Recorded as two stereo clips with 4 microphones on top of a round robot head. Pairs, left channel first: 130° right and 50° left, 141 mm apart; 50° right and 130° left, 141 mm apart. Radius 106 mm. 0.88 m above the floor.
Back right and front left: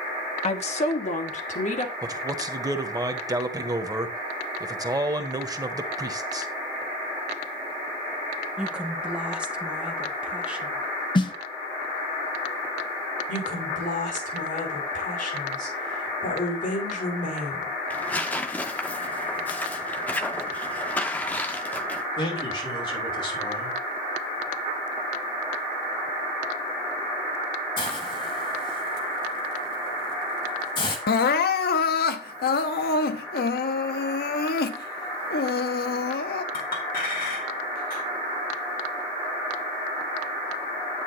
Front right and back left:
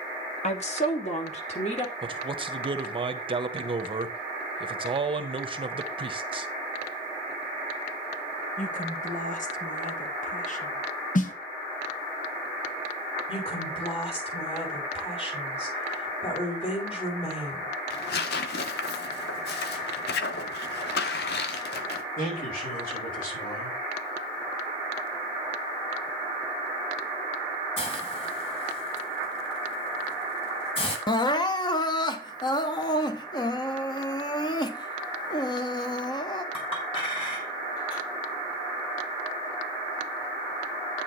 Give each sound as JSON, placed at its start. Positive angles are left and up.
{"t": 0.4, "sound": "a woman speaking", "azimuth_deg": -90, "distance_m": 1.5}
{"t": 2.0, "sound": "a man speaking", "azimuth_deg": 100, "distance_m": 1.2}
{"t": 8.6, "sound": "a woman speaking", "azimuth_deg": -30, "distance_m": 1.9}
{"t": 11.2, "sound": "a snare drum", "azimuth_deg": -75, "distance_m": 1.0}
{"t": 13.3, "sound": "a woman speaking", "azimuth_deg": -95, "distance_m": 6.5}
{"t": 17.9, "sound": "tearing paper", "azimuth_deg": -50, "distance_m": 0.6}
{"t": 22.2, "sound": "a man speaking", "azimuth_deg": -70, "distance_m": 4.5}
{"t": 27.8, "sound": "a hiss", "azimuth_deg": -85, "distance_m": 0.8}
{"t": 31.1, "sound": "crying", "azimuth_deg": -115, "distance_m": 0.7}
{"t": 36.5, "sound": "a clink", "azimuth_deg": -105, "distance_m": 4.0}